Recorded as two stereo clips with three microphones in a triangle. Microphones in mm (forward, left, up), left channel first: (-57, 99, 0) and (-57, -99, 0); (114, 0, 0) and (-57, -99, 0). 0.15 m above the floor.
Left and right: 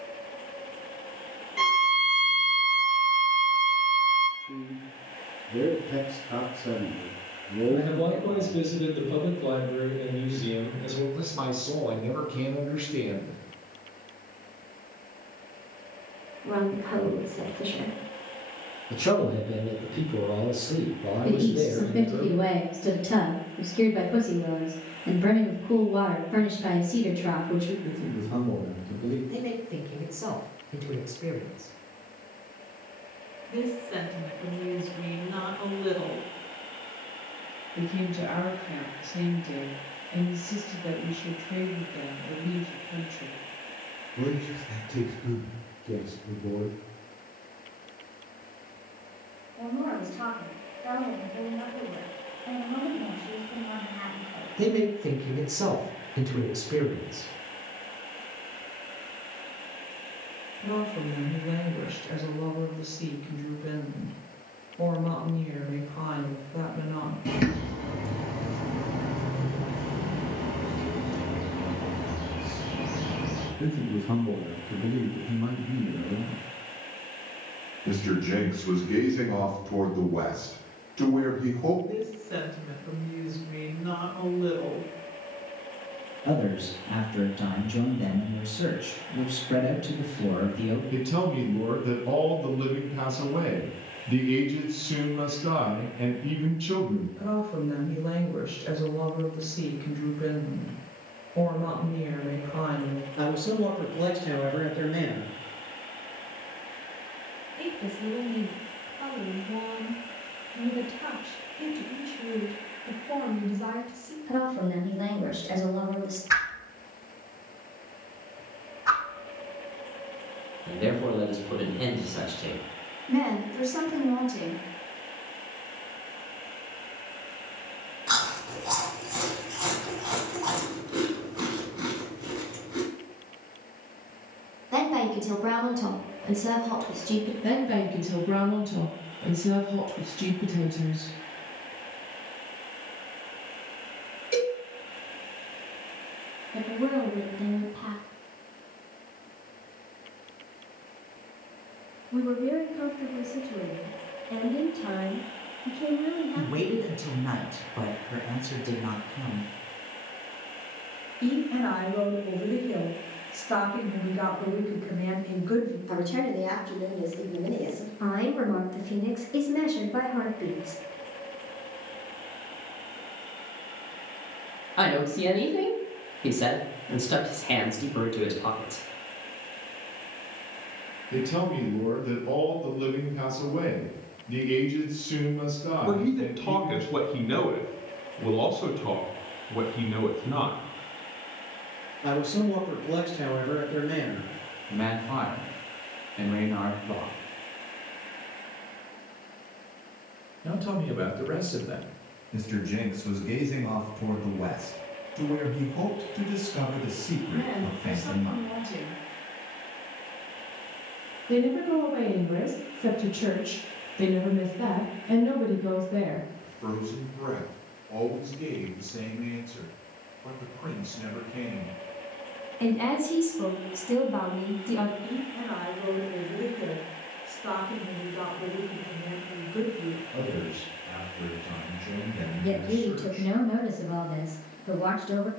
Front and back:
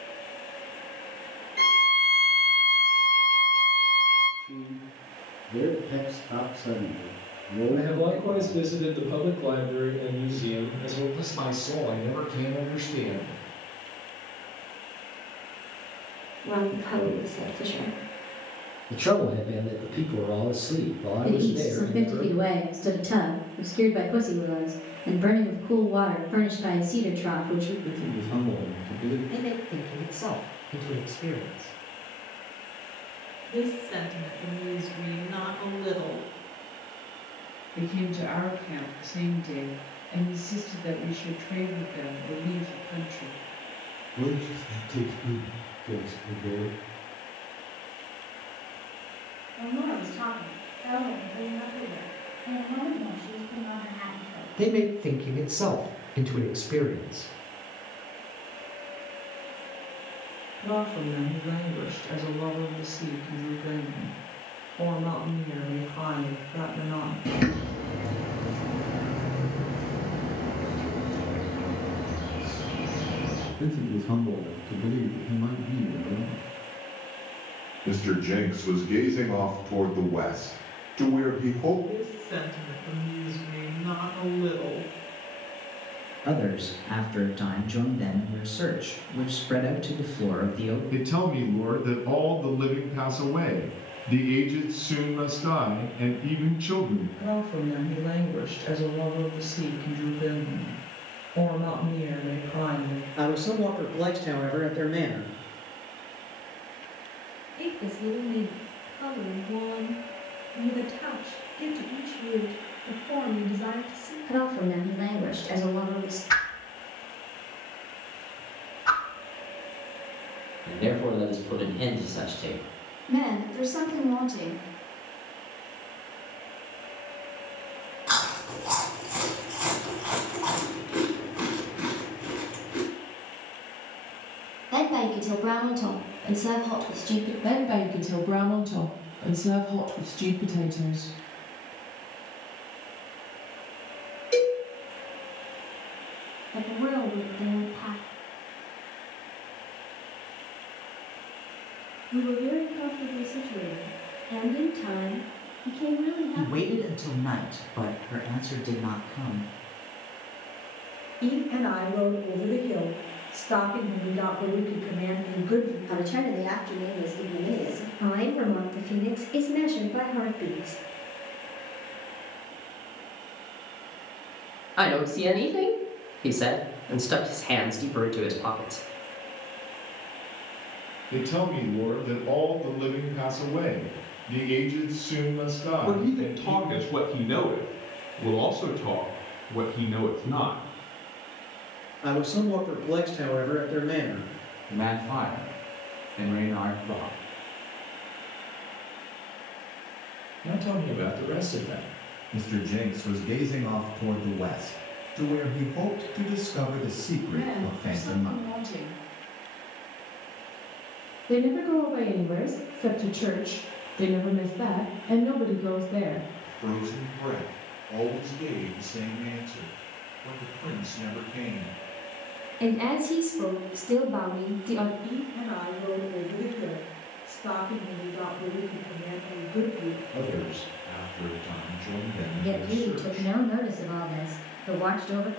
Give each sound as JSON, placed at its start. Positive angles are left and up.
{"t": 1.6, "sound": "a violin", "azimuth_deg": 180, "distance_m": 1.3}
{"t": 4.4, "sound": "a man speaking", "azimuth_deg": -155, "distance_m": 1.7}
{"t": 7.7, "sound": "a man speaking", "azimuth_deg": 140, "distance_m": 1.7}
{"t": 11.1, "sound": "a man speaking", "azimuth_deg": -15, "distance_m": 1.3}
{"t": 16.4, "sound": "a woman speaking", "azimuth_deg": -20, "distance_m": 1.1}
{"t": 18.9, "sound": "a man speaking", "azimuth_deg": 95, "distance_m": 1.1}
{"t": 21.2, "sound": "a woman speaking", "azimuth_deg": 135, "distance_m": 1.6}
{"t": 27.8, "sound": "a man speaking", "azimuth_deg": 155, "distance_m": 2.0}
{"t": 29.3, "sound": "a man speaking", "azimuth_deg": -40, "distance_m": 1.1}
{"t": 33.5, "sound": "a woman speaking", "azimuth_deg": -15, "distance_m": 1.2}
{"t": 37.8, "sound": "a woman speaking", "azimuth_deg": 40, "distance_m": 2.0}
{"t": 44.2, "sound": "a man speaking", "azimuth_deg": 70, "distance_m": 1.4}
{"t": 49.6, "sound": "a woman speaking", "azimuth_deg": 60, "distance_m": 2.5}
{"t": 54.6, "sound": "a man speaking", "azimuth_deg": -80, "distance_m": 1.1}
{"t": 60.6, "sound": "a woman speaking", "azimuth_deg": 95, "distance_m": 1.4}
{"t": 67.2, "sound": "a bird", "azimuth_deg": 60, "distance_m": 1.0}
{"t": 73.6, "sound": "a man speaking", "azimuth_deg": 25, "distance_m": 1.1}
{"t": 77.8, "sound": "a man speaking", "azimuth_deg": 130, "distance_m": 1.9}
{"t": 81.8, "sound": "a woman speaking", "azimuth_deg": -90, "distance_m": 1.1}
{"t": 86.2, "sound": "a man speaking", "azimuth_deg": 115, "distance_m": 1.7}
{"t": 90.9, "sound": "a man speaking", "azimuth_deg": -70, "distance_m": 1.2}
{"t": 97.2, "sound": "a woman speaking", "azimuth_deg": 20, "distance_m": 2.0}
{"t": 103.2, "sound": "a man speaking", "azimuth_deg": 120, "distance_m": 1.8}
{"t": 107.6, "sound": "a woman speaking", "azimuth_deg": -140, "distance_m": 1.7}
{"t": 114.3, "sound": "a woman speaking", "azimuth_deg": 50, "distance_m": 1.8}
{"t": 116.3, "sound": "a whoosh", "azimuth_deg": -30, "distance_m": 0.9}
{"t": 120.7, "sound": "a man speaking", "azimuth_deg": -5, "distance_m": 1.4}
{"t": 123.1, "sound": "a woman speaking", "azimuth_deg": -140, "distance_m": 1.0}
{"t": 128.1, "sound": "chewing", "azimuth_deg": -80, "distance_m": 1.0}
{"t": 134.7, "sound": "a woman speaking", "azimuth_deg": -135, "distance_m": 1.4}
{"t": 137.4, "sound": "a woman speaking", "azimuth_deg": 90, "distance_m": 2.5}
{"t": 144.3, "sound": "a cowbell", "azimuth_deg": 115, "distance_m": 2.5}
{"t": 146.5, "sound": "a woman speaking", "azimuth_deg": -95, "distance_m": 1.6}
{"t": 152.1, "sound": "a woman speaking", "azimuth_deg": 45, "distance_m": 1.3}
{"t": 156.3, "sound": "a man speaking", "azimuth_deg": -40, "distance_m": 1.1}
{"t": 161.2, "sound": "a woman speaking", "azimuth_deg": 30, "distance_m": 1.8}
{"t": 165.9, "sound": "a woman speaking", "azimuth_deg": 45, "distance_m": 1.9}
{"t": 168.0, "sound": "a woman speaking", "azimuth_deg": 25, "distance_m": 1.3}
{"t": 174.8, "sound": "a woman speaking", "azimuth_deg": 120, "distance_m": 1.2}
{"t": 181.1, "sound": "a man speaking", "azimuth_deg": 70, "distance_m": 1.7}
{"t": 185.8, "sound": "a man speaking", "azimuth_deg": 0, "distance_m": 1.1}
{"t": 192.0, "sound": "a man speaking", "azimuth_deg": 120, "distance_m": 2.0}
{"t": 194.7, "sound": "a man speaking", "azimuth_deg": 165, "distance_m": 1.3}
{"t": 200.4, "sound": "a man speaking", "azimuth_deg": 10, "distance_m": 1.5}
{"t": 202.3, "sound": "a man speaking", "azimuth_deg": 90, "distance_m": 2.5}
{"t": 207.3, "sound": "a woman speaking", "azimuth_deg": 20, "distance_m": 1.8}
{"t": 211.3, "sound": "a woman speaking", "azimuth_deg": 85, "distance_m": 1.6}
{"t": 216.4, "sound": "a man speaking", "azimuth_deg": 20, "distance_m": 1.6}
{"t": 222.6, "sound": "a woman speaking", "azimuth_deg": 145, "distance_m": 1.1}
{"t": 225.0, "sound": "a woman speaking", "azimuth_deg": 0, "distance_m": 1.8}
{"t": 230.1, "sound": "a man speaking", "azimuth_deg": 55, "distance_m": 2.5}
{"t": 232.4, "sound": "a woman speaking", "azimuth_deg": 130, "distance_m": 1.3}